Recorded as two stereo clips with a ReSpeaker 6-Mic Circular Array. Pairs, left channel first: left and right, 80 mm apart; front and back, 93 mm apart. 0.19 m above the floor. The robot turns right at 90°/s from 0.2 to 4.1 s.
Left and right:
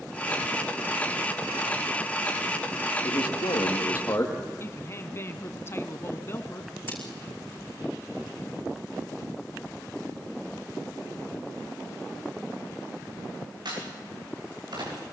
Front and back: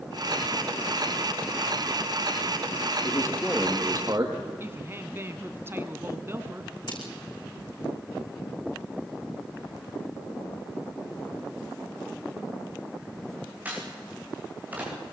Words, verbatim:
It was pulling in his heart. Ethan Handvan for the title of Old Milford.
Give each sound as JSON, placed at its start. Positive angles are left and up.
{"t": 3.0, "sound": "a man speaking", "azimuth_deg": 45, "distance_m": 5.0}
{"t": 4.6, "sound": "a woman speaking", "azimuth_deg": 130, "distance_m": 1.7}
{"t": 6.9, "sound": "a splash", "azimuth_deg": 25, "distance_m": 3.5}
{"t": 13.7, "sound": "a crack", "azimuth_deg": -105, "distance_m": 9.5}